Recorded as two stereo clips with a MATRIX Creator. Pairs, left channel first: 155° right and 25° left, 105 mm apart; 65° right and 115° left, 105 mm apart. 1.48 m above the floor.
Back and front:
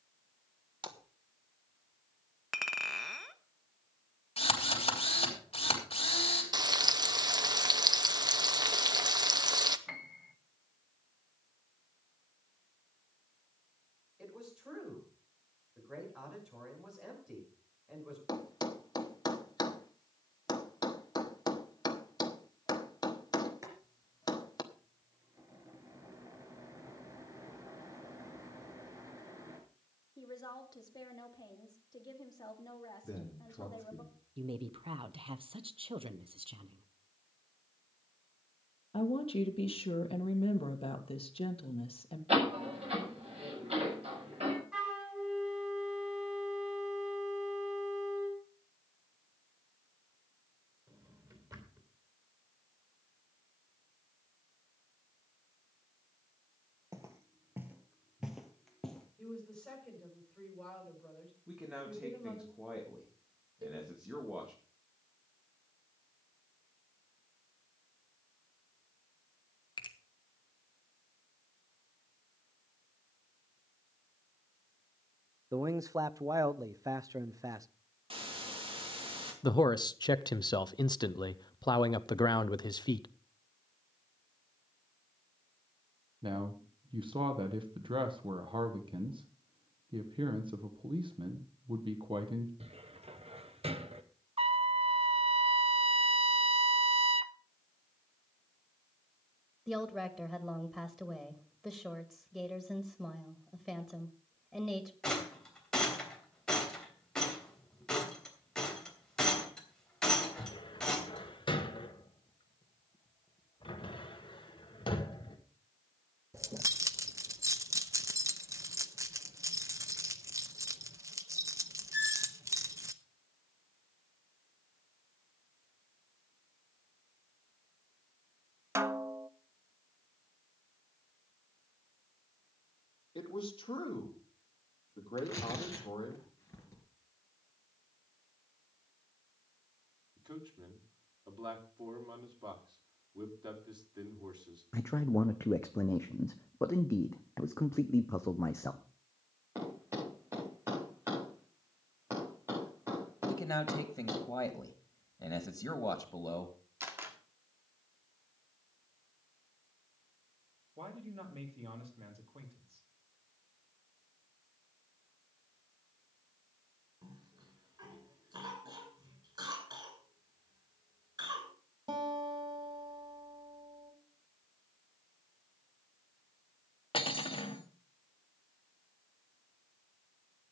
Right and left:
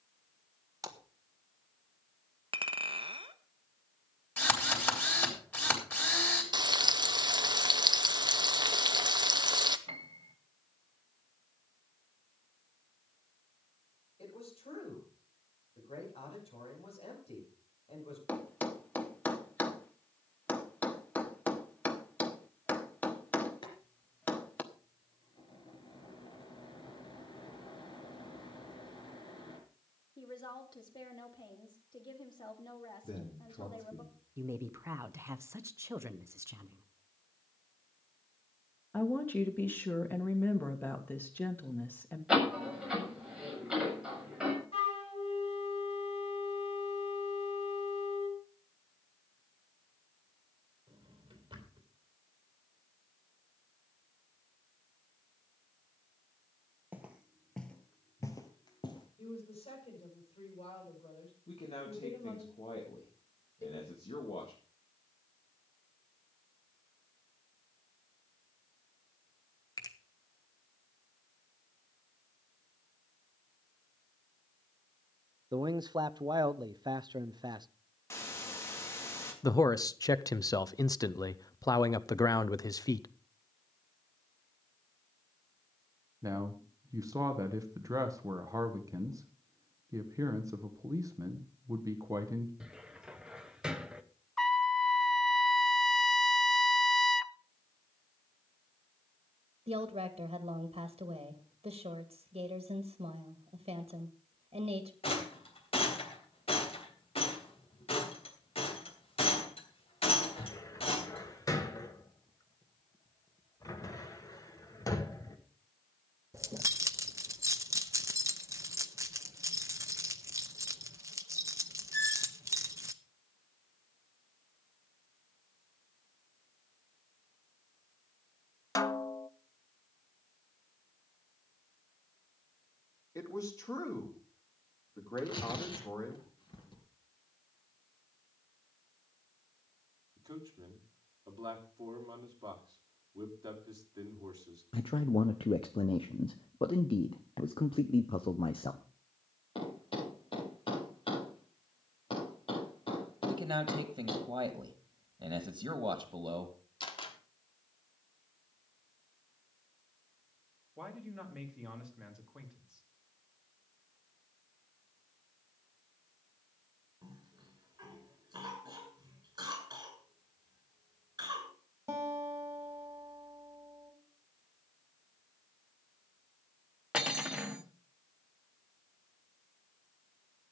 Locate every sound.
0.8 s a splash: 60° left, 1.5 m
2.5 s a clink: 110° left, 1.0 m
4.4 s a drill: 140° right, 3.5 m
6.5 s frying: 70° left, 0.7 m
9.9 s a piano: 105° left, 1.3 m
14.2 s a man speaking: 60° right, 6.5 m
18.3 s a thud: 135° right, 1.2 m
23.6 s boiling: 35° right, 3.5 m
30.2 s a woman speaking: 110° right, 2.5 m
33.0 s a man speaking: 90° right, 3.5 m
34.4 s a woman speaking: 50° left, 0.9 m
38.9 s a woman speaking: 140° right, 1.8 m
42.3 s a door slam: 30° left, 7.5 m
44.7 s a flute: 60° right, 3.5 m
50.9 s a drawer: 75° left, 3 m
56.9 s footsteps: 55° left, 1.7 m; by 59.1 s 75° right, 2 m
59.2 s a woman speaking: 75° right, 5.5 m
61.5 s a man speaking: 60° right, 2 m
63.6 s a cowbell: 10° right, 1.7 m
69.8 s a finger snap: 120° right, 1.4 m
75.5 s a man speaking: 75° left, 0.5 m
78.1 s a hiss: 5° right, 2.5 m
79.4 s a man speaking: 115° right, 0.6 m
86.2 s a man speaking: 55° left, 1.2 m
92.6 s a cupboard door: 30° left, 1.0 m
94.4 s a trumpet: 20° left, 0.6 m
99.7 s a woman speaking: 105° left, 1.6 m
105.0 s a rattle: 75° right, 3 m
110.4 s a cupboard door: 120° right, 1.6 m
116.3 s keys jangling: 70° left, 0.7 m
121.9 s a squeak: 30° right, 1.1 m
128.8 s a snare drum: 30° right, 0.6 m
133.2 s a man speaking: 125° right, 3 m
135.2 s tearing paper: 100° right, 3.5 m
140.2 s a man speaking: 65° left, 3 m
144.7 s a man speaking: 95° right, 0.6 m
149.6 s a thud: 40° right, 6.5 m
153.3 s a man speaking: 150° left, 1.4 m
156.8 s a camera shutter: 45° right, 1.9 m
160.8 s a man speaking: 30° left, 3 m
167.0 s a cough: 65° left, 7 m
171.9 s a guitar: 55° left, 2.5 m
176.9 s cutlery clinking: 170° right, 1.4 m